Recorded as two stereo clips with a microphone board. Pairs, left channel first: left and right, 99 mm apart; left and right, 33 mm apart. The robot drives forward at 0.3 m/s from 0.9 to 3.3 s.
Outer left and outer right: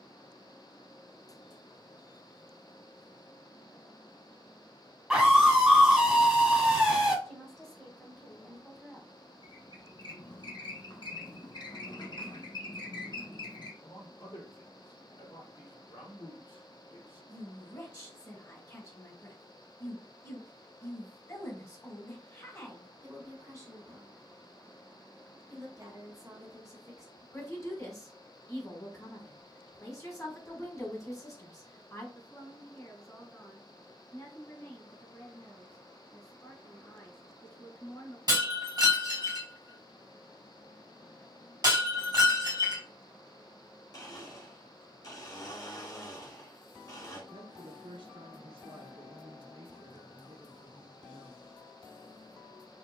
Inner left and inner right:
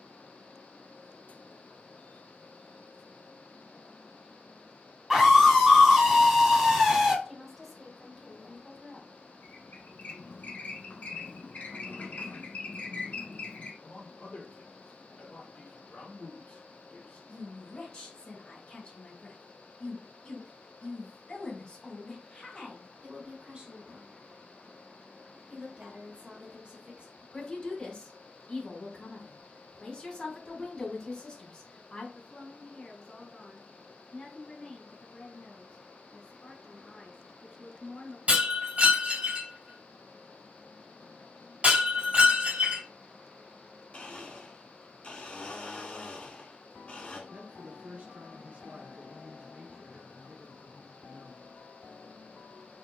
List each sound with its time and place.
5.1 s a scream: 5° right (ahead or behind), 1.7 m
7.2 s a woman speaking: 5° left (ahead or behind), 1.0 m
9.4 s a squeak: 55° left (ahead or behind), 0.8 m
13.8 s a man speaking: 60° left (ahead or behind), 2 m
17.3 s a woman speaking: 35° left (ahead or behind), 1.8 m
23.0 s a woman speaking: 35° right (ahead or behind), 1.8 m
27.3 s a woman speaking: 35° left (ahead or behind), 1.2 m
32.1 s a woman speaking: 35° left (ahead or behind), 1.3 m
38.3 s breaking glass: 35° right (ahead or behind), 1.9 m
43.9 s a blender: 40° left (ahead or behind), 1.2 m
47.3 s a man speaking: 55° right (ahead or behind), 1.7 m